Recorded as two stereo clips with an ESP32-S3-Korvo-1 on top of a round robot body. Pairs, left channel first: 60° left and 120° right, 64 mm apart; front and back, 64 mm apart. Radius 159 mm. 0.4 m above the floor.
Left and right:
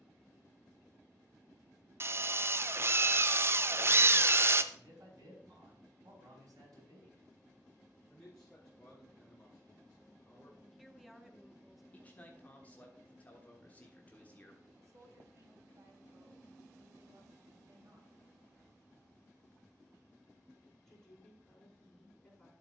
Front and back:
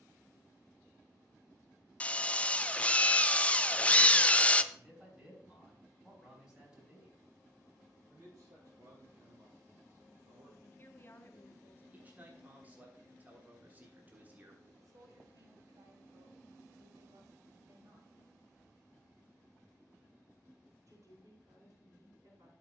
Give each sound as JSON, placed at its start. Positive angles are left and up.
{"t": 2.0, "sound": "a drill", "azimuth_deg": -70, "distance_m": 0.5}
{"t": 4.7, "sound": "a man speaking", "azimuth_deg": -100, "distance_m": 4.5}
{"t": 8.1, "sound": "a man speaking", "azimuth_deg": 150, "distance_m": 3.0}
{"t": 10.6, "sound": "a woman speaking", "azimuth_deg": -30, "distance_m": 0.9}
{"t": 11.9, "sound": "a man speaking", "azimuth_deg": 120, "distance_m": 1.6}
{"t": 14.8, "sound": "a woman speaking", "azimuth_deg": -155, "distance_m": 2.5}
{"t": 20.9, "sound": "a woman speaking", "azimuth_deg": 145, "distance_m": 4.5}